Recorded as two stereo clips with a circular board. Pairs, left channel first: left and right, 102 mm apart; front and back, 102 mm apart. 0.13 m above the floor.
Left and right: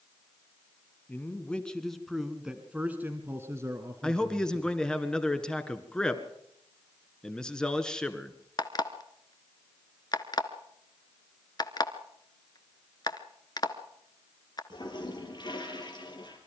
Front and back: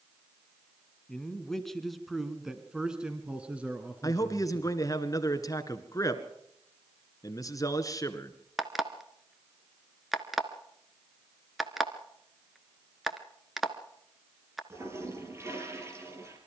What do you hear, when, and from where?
1.1 s a man speaking: 65° left, 1.6 m; by 4.8 s 115° right, 2 m
4.0 s a man speaking: 15° left, 1.6 m
8.6 s an alarm clock: 90° left, 1.2 m
14.7 s a toilet flushing: 120° left, 3.5 m